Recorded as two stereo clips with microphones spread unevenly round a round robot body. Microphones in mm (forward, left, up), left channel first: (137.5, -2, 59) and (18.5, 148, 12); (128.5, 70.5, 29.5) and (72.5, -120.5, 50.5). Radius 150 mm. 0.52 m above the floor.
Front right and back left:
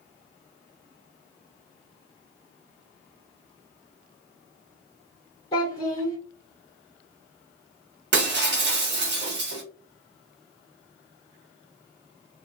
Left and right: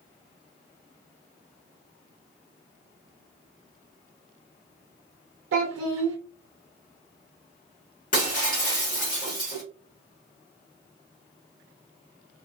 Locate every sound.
5.5 s a child speaking: 130° right, 0.5 m
8.1 s breaking glass: 125° left, 1.2 m